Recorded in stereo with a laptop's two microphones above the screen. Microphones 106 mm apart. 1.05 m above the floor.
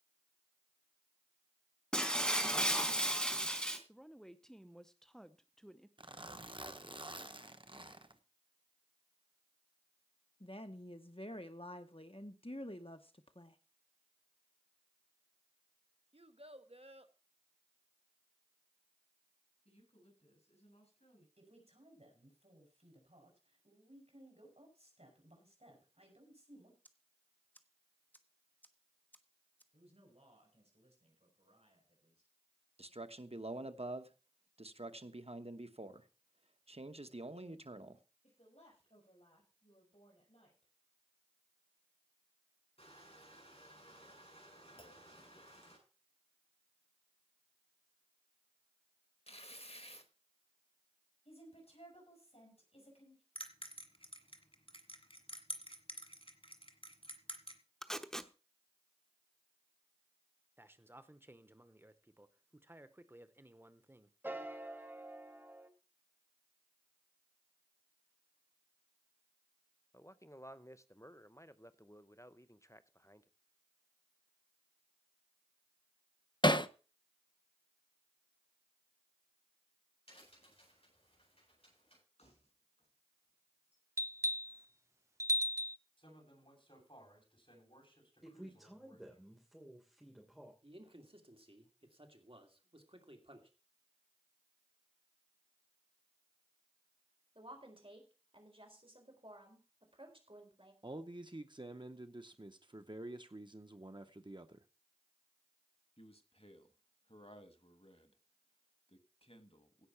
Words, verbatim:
The runaway team was tugged to an... Then he is very lively and dearly loves to play. You go, girl. The eucalyptus is an Australian... If we tie them four feet apart, we can go up step by step. I don't see what... There was no law against listening to a pariah, at least. Destruction below and above, destruction behind and before. Change is the only eternal. If the left overlap, you are born at night. His imperturbable scent is a con... Fashions often change among the Earth people, who tire quickly of any one thing. By walking along this, the murderer might have left the world without leaving tracks behind him. Some of them went so far as to send warships to... If we tied them four feet apart... The inconsistency, if such it was, was quickly punished. The wapentake and the justice of the quorum approached Gwynplaine. All these he examined and dismissed for various reasons, one after the other. She was pale. Her eyes were red. The candle...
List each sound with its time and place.
1.9 s breaking glass: 10° left (ahead or behind), 2.5 m
3.9 s a woman speaking: 5° left (ahead or behind), 0.7 m
6.0 s a zipper: 50° right (ahead or behind), 0.9 m
10.4 s a woman speaking: 65° left (ahead or behind), 0.6 m
16.1 s a child speaking: 70° right (ahead or behind), 1.0 m
19.6 s a woman speaking: 85° left, 6 m
21.4 s a man speaking: 85° right, 5.5 m
26.9 s ticking: 15° left (ahead or behind), 1.2 m
29.7 s a man speaking: 80° right, 6 m
32.8 s a man speaking: 75° right (ahead or behind), 1.0 m
38.2 s a woman speaking: 85° left, 7.5 m
42.8 s crushing: 70° left (ahead or behind), 7.5 m
44.8 s a clunk: 60° left (ahead or behind), 2.5 m
49.3 s tearing paper: 75° left (ahead or behind), 1.2 m
51.2 s a woman speaking: 75° left (ahead or behind), 7.5 m
53.4 s a bell: 60° left (ahead or behind), 1.7 m
57.8 s tape being pulled: 5° left (ahead or behind), 1.0 m
60.6 s a man speaking: 20° right (ahead or behind), 0.8 m
64.2 s a piano: 20° right (ahead or behind), 1.7 m
69.9 s a man speaking: 30° left (ahead or behind), 0.6 m
76.4 s hammering: 50° left (ahead or behind), 0.7 m
80.1 s a crack: 65° left (ahead or behind), 8 m
82.2 s keys jangling: 80° left, 7 m
84.0 s a bell: 30° right (ahead or behind), 0.5 m
86.0 s a man speaking: 55° left (ahead or behind), 8.5 m
88.2 s a man speaking: centre (ahead or behind), 3 m
90.6 s a man speaking: 60° right (ahead or behind), 2.5 m
97.3 s a woman speaking: 60° right (ahead or behind), 4.5 m
100.8 s a man speaking: 45° right (ahead or behind), 0.7 m
106.0 s a man speaking: 70° left (ahead or behind), 1.5 m